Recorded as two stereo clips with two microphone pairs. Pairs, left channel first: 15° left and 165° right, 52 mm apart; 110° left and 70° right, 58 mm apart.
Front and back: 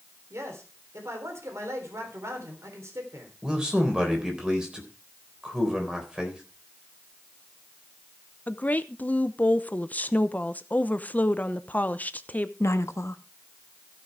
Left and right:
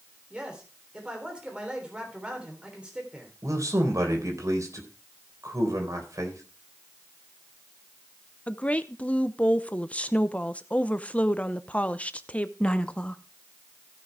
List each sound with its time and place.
0.3 s a man speaking: 140° right, 3.5 m
3.4 s a man speaking: 90° right, 4 m
8.5 s a woman speaking: 55° left, 0.7 m
12.6 s a woman speaking: 40° left, 1.3 m